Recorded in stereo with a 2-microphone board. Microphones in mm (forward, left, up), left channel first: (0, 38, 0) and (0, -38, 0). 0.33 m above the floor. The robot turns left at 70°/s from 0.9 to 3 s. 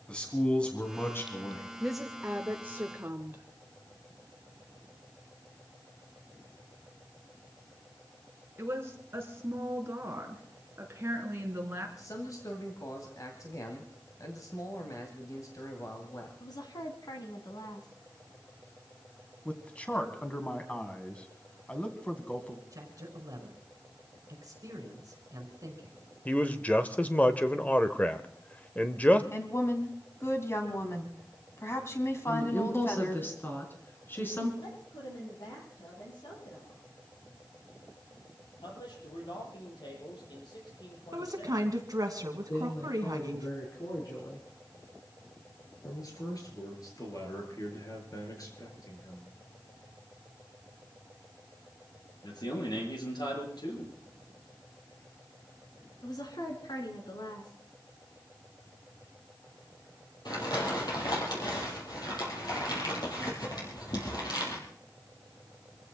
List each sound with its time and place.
0.1 s a man speaking: 165° left, 3.5 m; by 1.7 s 110° left, 3.5 m
1.8 s a woman speaking: centre (ahead or behind), 1.0 m; by 3.4 s 30° right (ahead or behind), 1.0 m
8.6 s a woman speaking: 35° right (ahead or behind), 3.5 m
12.0 s a man speaking: 50° left (ahead or behind), 2.0 m
16.4 s a woman speaking: 65° left (ahead or behind), 2.5 m
19.4 s a man speaking: 15° left (ahead or behind), 2 m
22.7 s a man speaking: 50° right (ahead or behind), 4.5 m
26.2 s a man speaking: 20° left (ahead or behind), 1.0 m
29.3 s a woman speaking: 35° left (ahead or behind), 2.5 m
32.3 s a woman speaking: 30° left (ahead or behind), 4.5 m
34.6 s a woman speaking: 85° left, 9 m
38.6 s a man speaking: 80° left, 8 m
41.1 s a woman speaking: 50° right (ahead or behind), 2.5 m
42.5 s a man speaking: 60° left (ahead or behind), 4 m
45.8 s a man speaking: 55° left (ahead or behind), 5.5 m
52.2 s a man speaking: 70° left (ahead or behind), 7 m
56.0 s a woman speaking: 65° left (ahead or behind), 3.5 m
60.2 s crumpling: 60° left (ahead or behind), 5.5 m